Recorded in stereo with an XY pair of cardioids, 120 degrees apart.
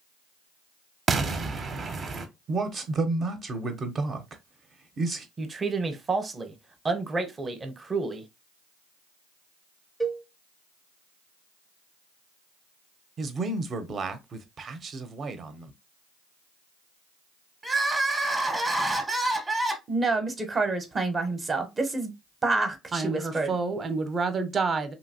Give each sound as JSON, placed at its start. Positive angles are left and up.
{"t": 1.1, "sound": "an explosion", "azimuth_deg": -35, "distance_m": 0.6}
{"t": 2.5, "sound": "a man speaking", "azimuth_deg": -40, "distance_m": 0.6}
{"t": 5.4, "sound": "a man speaking", "azimuth_deg": -25, "distance_m": 0.7}
{"t": 10.0, "sound": "a cowbell", "azimuth_deg": 5, "distance_m": 0.6}
{"t": 13.2, "sound": "a man speaking", "azimuth_deg": -40, "distance_m": 0.6}
{"t": 17.6, "sound": "crying", "azimuth_deg": -10, "distance_m": 0.8}
{"t": 19.9, "sound": "a woman speaking", "azimuth_deg": -25, "distance_m": 0.6}
{"t": 22.9, "sound": "a woman speaking", "azimuth_deg": -35, "distance_m": 0.6}